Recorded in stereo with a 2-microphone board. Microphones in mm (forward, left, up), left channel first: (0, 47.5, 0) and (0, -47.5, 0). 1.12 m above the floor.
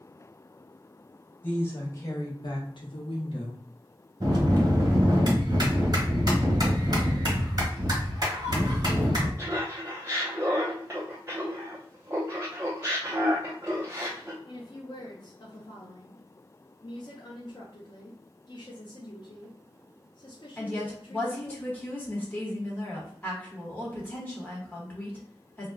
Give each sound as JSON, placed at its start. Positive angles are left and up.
{"t": 1.4, "sound": "a woman speaking", "side_deg": 20, "distance_m": 1.2}
{"t": 4.2, "sound": "a bell", "side_deg": -40, "distance_m": 1.1}
{"t": 9.4, "sound": "laughter", "side_deg": -25, "distance_m": 0.6}
{"t": 14.5, "sound": "a woman speaking", "side_deg": 50, "distance_m": 0.6}
{"t": 20.6, "sound": "a woman speaking", "side_deg": 20, "distance_m": 1.2}